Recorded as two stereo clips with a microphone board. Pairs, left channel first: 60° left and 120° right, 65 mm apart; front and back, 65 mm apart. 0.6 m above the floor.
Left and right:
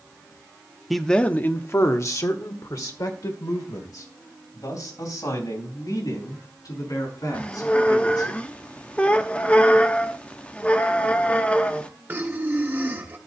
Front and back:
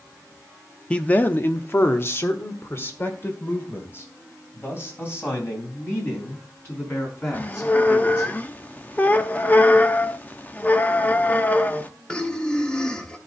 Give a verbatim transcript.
He then infers certain perspective movements, thus assigning meaning to the bare facts of the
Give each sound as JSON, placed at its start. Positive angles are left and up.
{"t": 0.9, "sound": "a man speaking", "azimuth_deg": -35, "distance_m": 0.6}
{"t": 7.3, "sound": "a squeak", "azimuth_deg": 15, "distance_m": 0.6}
{"t": 12.1, "sound": "breathing", "azimuth_deg": -70, "distance_m": 1.0}